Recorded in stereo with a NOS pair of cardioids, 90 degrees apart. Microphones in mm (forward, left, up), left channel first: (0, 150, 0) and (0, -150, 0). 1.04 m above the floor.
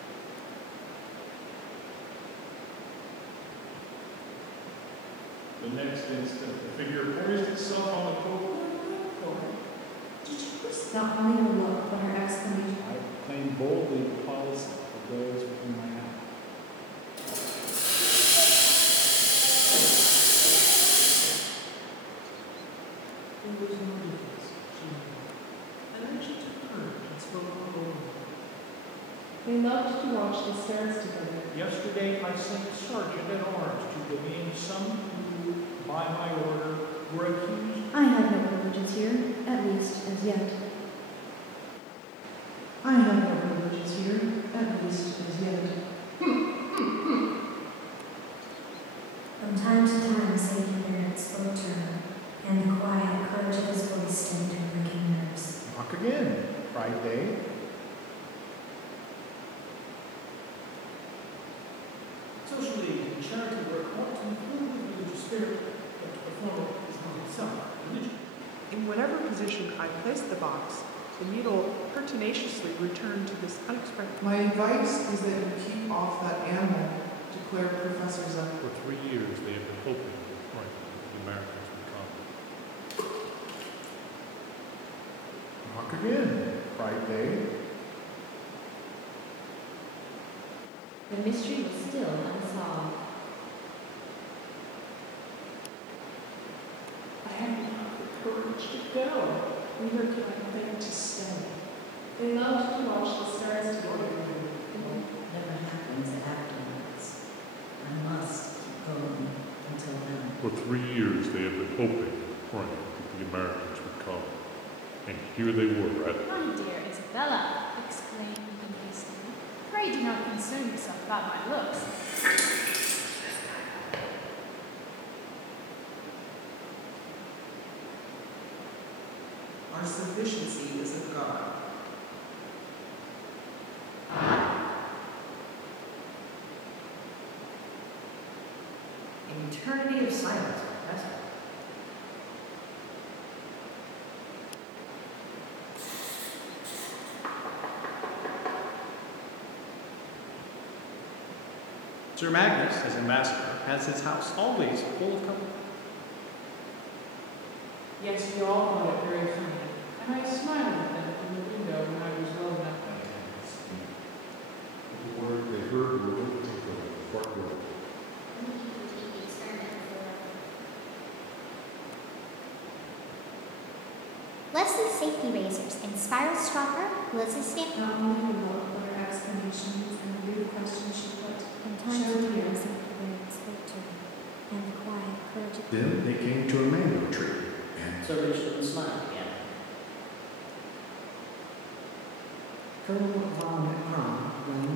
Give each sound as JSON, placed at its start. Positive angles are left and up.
{"t": 5.6, "sound": "a man speaking", "azimuth_deg": -50, "distance_m": 1.2}
{"t": 8.5, "sound": "a woman speaking", "azimuth_deg": 15, "distance_m": 1.4}
{"t": 10.9, "sound": "a woman speaking", "azimuth_deg": 25, "distance_m": 1.1}
{"t": 12.8, "sound": "a man speaking", "azimuth_deg": 5, "distance_m": 0.7}
{"t": 17.2, "sound": "a hiss", "azimuth_deg": 15, "distance_m": 1.3}
{"t": 23.4, "sound": "a woman speaking", "azimuth_deg": 65, "distance_m": 0.6}
{"t": 29.4, "sound": "a woman speaking", "azimuth_deg": -20, "distance_m": 0.6}
{"t": 31.5, "sound": "a man speaking", "azimuth_deg": 5, "distance_m": 0.9}
{"t": 37.9, "sound": "a woman speaking", "azimuth_deg": 5, "distance_m": 0.9}
{"t": 42.8, "sound": "a woman speaking", "azimuth_deg": 10, "distance_m": 0.9}
{"t": 46.2, "sound": "laughter", "azimuth_deg": -10, "distance_m": 1.1}
{"t": 49.4, "sound": "a woman speaking", "azimuth_deg": -60, "distance_m": 1.8}
{"t": 55.7, "sound": "a man speaking", "azimuth_deg": 5, "distance_m": 0.7}
{"t": 62.5, "sound": "a man speaking", "azimuth_deg": -50, "distance_m": 1.4}
{"t": 68.7, "sound": "a woman speaking", "azimuth_deg": -60, "distance_m": 0.5}
{"t": 74.2, "sound": "a woman speaking", "azimuth_deg": -70, "distance_m": 1.1}
{"t": 78.6, "sound": "a man speaking", "azimuth_deg": -70, "distance_m": 0.5}
{"t": 82.9, "sound": "a splash", "azimuth_deg": 30, "distance_m": 0.5}
{"t": 85.6, "sound": "a man speaking", "azimuth_deg": 5, "distance_m": 0.8}
{"t": 91.1, "sound": "a woman speaking", "azimuth_deg": 0, "distance_m": 0.9}
{"t": 97.2, "sound": "a woman speaking", "azimuth_deg": -15, "distance_m": 1.3}
{"t": 102.2, "sound": "a woman speaking", "azimuth_deg": -55, "distance_m": 1.7}
{"t": 103.8, "sound": "a man speaking", "azimuth_deg": 60, "distance_m": 1.0}
{"t": 105.3, "sound": "a woman speaking", "azimuth_deg": 55, "distance_m": 0.9}
{"t": 110.4, "sound": "a man speaking", "azimuth_deg": 0, "distance_m": 0.5}
{"t": 116.2, "sound": "a woman speaking", "azimuth_deg": 10, "distance_m": 0.6}
{"t": 121.7, "sound": "a running tap", "azimuth_deg": 5, "distance_m": 0.9}
{"t": 123.0, "sound": "whispering", "azimuth_deg": -35, "distance_m": 0.9}
{"t": 129.7, "sound": "a woman speaking", "azimuth_deg": -55, "distance_m": 1.1}
{"t": 134.1, "sound": "a whoosh", "azimuth_deg": 55, "distance_m": 0.6}
{"t": 139.3, "sound": "a man speaking", "azimuth_deg": -60, "distance_m": 1.1}
{"t": 145.8, "sound": "writing", "azimuth_deg": -65, "distance_m": 1.7}
{"t": 147.2, "sound": "knocking", "azimuth_deg": 0, "distance_m": 1.0}
{"t": 152.2, "sound": "a man speaking", "azimuth_deg": 50, "distance_m": 0.5}
{"t": 158.0, "sound": "a woman speaking", "azimuth_deg": -5, "distance_m": 1.5}
{"t": 162.8, "sound": "a man speaking", "azimuth_deg": 20, "distance_m": 1.5}
{"t": 165.5, "sound": "a man speaking", "azimuth_deg": -35, "distance_m": 0.7}
{"t": 168.3, "sound": "a woman speaking", "azimuth_deg": 5, "distance_m": 1.4}
{"t": 174.5, "sound": "a woman speaking", "azimuth_deg": 0, "distance_m": 0.6}
{"t": 177.8, "sound": "a woman speaking", "azimuth_deg": 25, "distance_m": 1.0}
{"t": 181.6, "sound": "a woman speaking", "azimuth_deg": -15, "distance_m": 0.5}
{"t": 185.7, "sound": "a man speaking", "azimuth_deg": 50, "distance_m": 0.6}
{"t": 188.0, "sound": "a man speaking", "azimuth_deg": 5, "distance_m": 1.3}
{"t": 192.8, "sound": "a man speaking", "azimuth_deg": -30, "distance_m": 0.7}